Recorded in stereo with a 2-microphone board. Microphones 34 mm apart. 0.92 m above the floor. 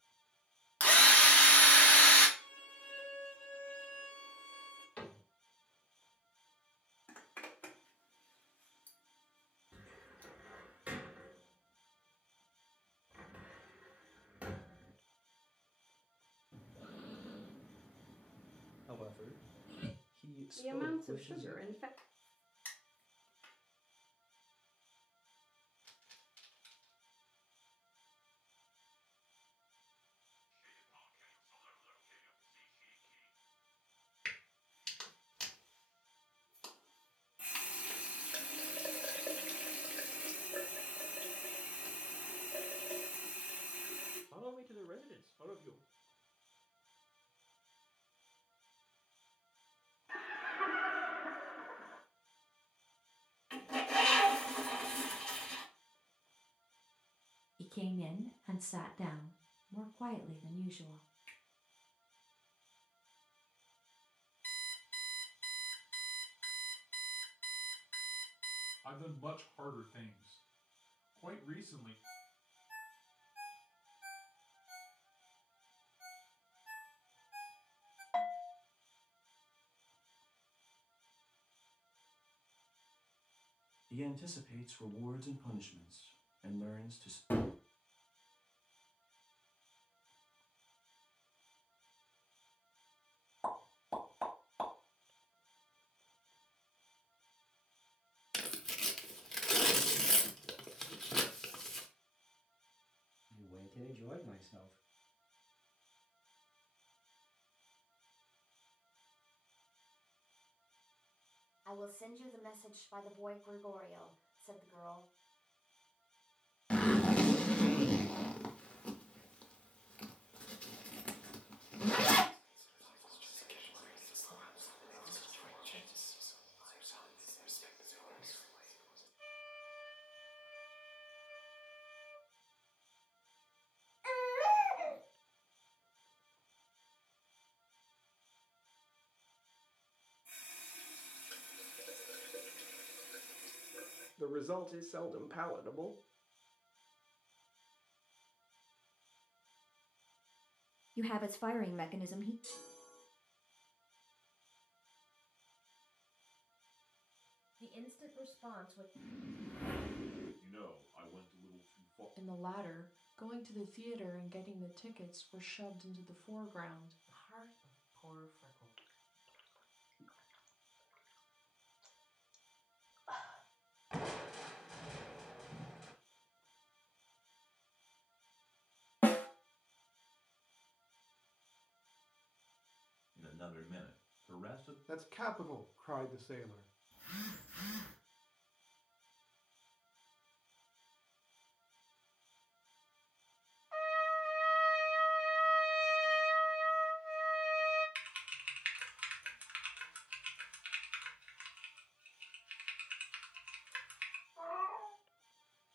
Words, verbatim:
However, he the amount of sugar and fat. Follow me to the residence, all of you. He came in and sat down, more quietly than usual. I've done much harder things. Quite recently. He anticipates rewards and punishments and learns to... I went and enjoyed myself. I will send you the message by the boy Gregorio, said the girl. The result is seldom palatable. You have its firing mechanism. He the instant response would... You know, I went a little too far. In the latter, going to the theater and getting the tickets were shoved into the foreground. The heart of poor Freckle. Another minute. The rest of... That's capital, cried the sailor.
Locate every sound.
0.8 s a drill: 45° left (ahead or behind), 1.0 m
2.4 s a violin: 65° left (ahead or behind), 0.8 m
5.0 s a cupboard door: 50° left (ahead or behind), 1.8 m
7.1 s a zipper: 65° left (ahead or behind), 1.0 m
9.7 s a cupboard door: 45° right (ahead or behind), 0.8 m
16.5 s breathing: 80° left, 2 m
18.9 s a man speaking: 15° right (ahead or behind), 0.7 m
20.6 s a woman speaking: 25° right (ahead or behind), 0.8 m
22.0 s a crack: 75° left (ahead or behind), 2 m
25.8 s a pop: 50° left (ahead or behind), 1.8 m
30.5 s whispering: 30° left (ahead or behind), 2 m
34.2 s a crack: 25° left (ahead or behind), 1.4 m
37.4 s a running tap: 40° right (ahead or behind), 0.7 m
44.3 s a man speaking: 25° right (ahead or behind), 0.5 m
50.1 s laughter: 15° left (ahead or behind), 0.7 m
53.5 s a bird: 15° left (ahead or behind), 1.7 m
57.6 s a woman speaking: 10° left (ahead or behind), 0.7 m
61.3 s a finger snap: 80° left, 1.2 m
64.4 s an alarm clock: 85° left, 2.5 m
68.8 s a man speaking: 70° left (ahead or behind), 1.9 m
72.0 s a ringtone: 40° right (ahead or behind), 1.0 m
78.1 s a bell: 25° left (ahead or behind), 0.5 m
83.9 s a man speaking: 10° left (ahead or behind), 1.8 m
87.3 s a gunshot: 75° left (ahead or behind), 0.7 m
93.4 s a pop: 5° left (ahead or behind), 1.7 m
98.3 s tearing paper: 10° left (ahead or behind), 0.6 m
103.3 s a man speaking: 20° left (ahead or behind), 1.7 m
111.7 s a woman speaking: 50° left (ahead or behind), 1.8 m
116.7 s a zipper: 40° left (ahead or behind), 0.6 m
122.3 s whispering: 45° left (ahead or behind), 0.7 m
129.2 s a flute: 10° left (ahead or behind), 0.8 m
134.0 s a baby crying: 75° left (ahead or behind), 2 m
140.2 s a running tap: 85° left, 1.7 m
144.2 s a woman speaking: 35° right (ahead or behind), 0.6 m
151.0 s a woman speaking: 45° left (ahead or behind), 0.6 m
152.4 s a chime: 25° left (ahead or behind), 2 m
157.6 s a woman speaking: 30° right (ahead or behind), 0.9 m
158.9 s a whoosh: 70° left (ahead or behind), 1.3 m
160.4 s a man speaking: 20° right (ahead or behind), 1.0 m
162.2 s a woman speaking: 20° left (ahead or behind), 0.6 m
167.1 s a woman speaking: 20° left (ahead or behind), 2 m
168.8 s a gasp: 20° right (ahead or behind), 0.8 m
173.9 s crushing: centre (ahead or behind), 1.0 m
179.0 s a snare drum: 60° left (ahead or behind), 0.5 m
183.2 s a man speaking: 5° left (ahead or behind), 1.7 m
184.9 s a man speaking: 15° left (ahead or behind), 0.8 m
186.9 s a phone buzzing: 70° left (ahead or behind), 1.8 m
193.7 s a trumpet: centre (ahead or behind), 1.0 m
197.9 s typing on a keyboard: 45° right (ahead or behind), 0.7 m
204.4 s a cat meowing: 75° left (ahead or behind), 2 m